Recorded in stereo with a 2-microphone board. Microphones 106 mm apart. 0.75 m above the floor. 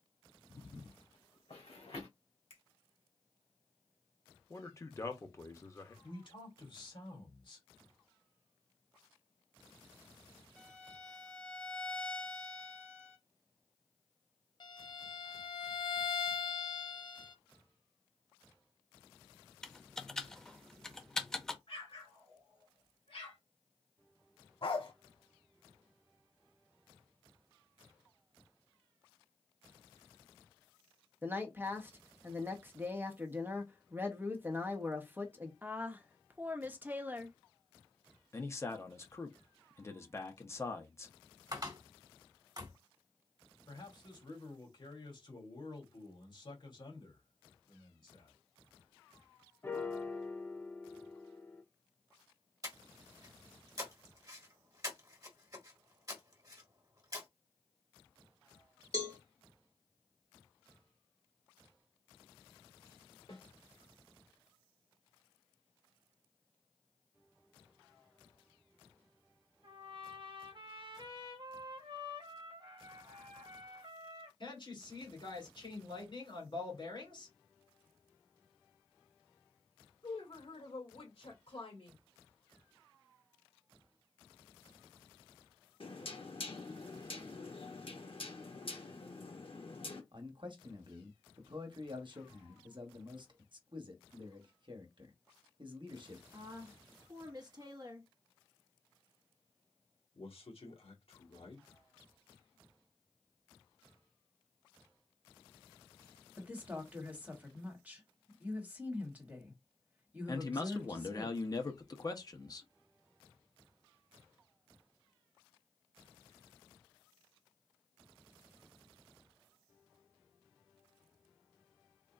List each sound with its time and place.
0.5 s footsteps: 55° left (ahead or behind), 1.5 m; by 2.1 s 70° left (ahead or behind), 2.5 m
2.5 s a finger snap: 70° left (ahead or behind), 1.6 m
4.5 s a man speaking: 30° left (ahead or behind), 0.8 m
6.0 s a man speaking: 50° left (ahead or behind), 2 m
10.6 s a violin: 10° left (ahead or behind), 0.7 m
14.6 s a violin: 50° left (ahead or behind), 0.7 m
19.6 s typing on a keyboard: 5° left (ahead or behind), 0.7 m
21.7 s an explosion: 65° left (ahead or behind), 2.5 m
24.6 s a dog barking: 60° left (ahead or behind), 1.2 m
31.2 s a man speaking: 20° right (ahead or behind), 0.9 m
35.6 s a woman speaking: 15° right (ahead or behind), 0.7 m
38.3 s a man speaking: 25° left (ahead or behind), 0.8 m
41.5 s a cupboard door: 40° right (ahead or behind), 1.3 m
43.7 s a man speaking: 50° left (ahead or behind), 2 m
49.6 s a piano: 20° left (ahead or behind), 0.6 m
52.6 s breathing: 35° right (ahead or behind), 1.3 m
58.9 s a cowbell: 40° right (ahead or behind), 1.1 m
63.3 s a snare drum: 60° left (ahead or behind), 2 m
69.6 s a trumpet: 50° right (ahead or behind), 1.1 m
74.4 s a woman speaking: 50° left (ahead or behind), 3 m
80.0 s a woman speaking: 60° left (ahead or behind), 2.5 m
85.8 s knocking: 60° left (ahead or behind), 1.0 m
90.1 s a man speaking: 50° right (ahead or behind), 1.1 m
96.3 s a woman speaking: 40° right (ahead or behind), 1.5 m
100.2 s a man speaking: 70° left (ahead or behind), 1.5 m
106.4 s a woman speaking: 15° right (ahead or behind), 1.5 m
110.3 s a man speaking: 40° left (ahead or behind), 0.7 m